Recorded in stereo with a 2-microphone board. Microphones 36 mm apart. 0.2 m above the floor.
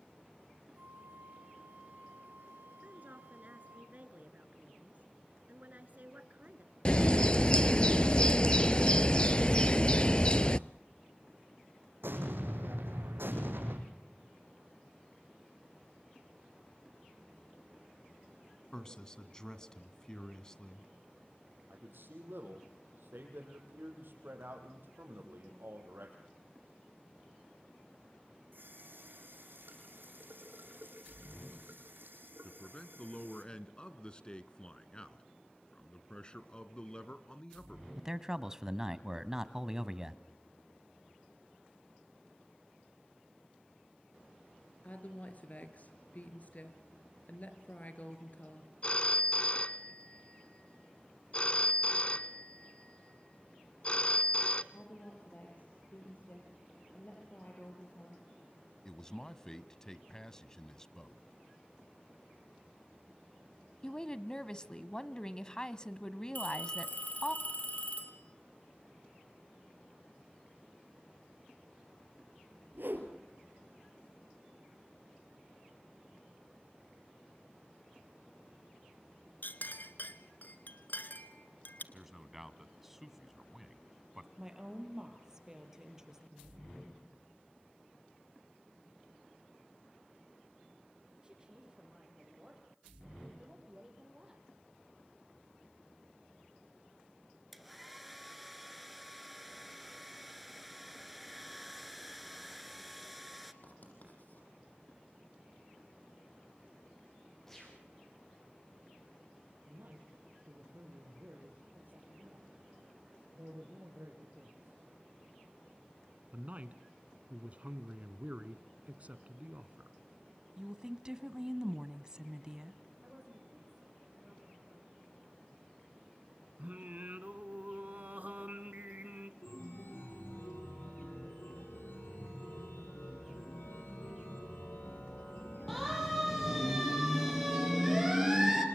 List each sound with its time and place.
0.7 s a flute: 70° right (ahead or behind), 4.5 m
2.8 s a woman speaking: 50° right (ahead or behind), 2.5 m
6.8 s a bird: 30° left (ahead or behind), 0.5 m
12.0 s an explosion: 85° right, 5 m
18.7 s a man speaking: 20° left (ahead or behind), 2 m
21.7 s a man speaking: 75° right (ahead or behind), 6 m
28.5 s a running tap: 75° right (ahead or behind), 7 m
32.4 s a man speaking: 30° left (ahead or behind), 1.8 m
38.0 s a man speaking: 15° right (ahead or behind), 1.2 m
44.8 s a woman speaking: 45° left (ahead or behind), 4 m
48.8 s a phone ringing: 35° left (ahead or behind), 1.1 m
54.7 s a woman speaking: 45° left (ahead or behind), 6 m
58.9 s a man speaking: 15° left (ahead or behind), 1.0 m
63.8 s a woman speaking: 20° left (ahead or behind), 1.1 m
66.3 s a phone ringing: 50° left (ahead or behind), 4 m
72.7 s a whoosh: 65° right (ahead or behind), 3.5 m
79.4 s a clink: 60° left (ahead or behind), 1.6 m
81.9 s a man speaking: 10° right (ahead or behind), 1.3 m
84.4 s a woman speaking: 20° right (ahead or behind), 4.5 m
91.2 s a woman speaking: 20° right (ahead or behind), 7 m
97.5 s a hair dryer: 5° right (ahead or behind), 1.6 m
103.6 s writing: 50° left (ahead or behind), 8 m
107.5 s a gunshot: 15° left (ahead or behind), 9.5 m
109.7 s a man speaking: 55° right (ahead or behind), 4.5 m
116.3 s a man speaking: 45° right (ahead or behind), 1.6 m
120.6 s a woman speaking: 20° right (ahead or behind), 1.1 m
123.0 s a woman speaking: 5° right (ahead or behind), 7 m
126.6 s singing: 50° right (ahead or behind), 1.5 m
129.4 s a chime: 75° left (ahead or behind), 6.5 m
135.7 s a siren: 5° left (ahead or behind), 8 m; by 138.7 s 10° right (ahead or behind), 6.5 m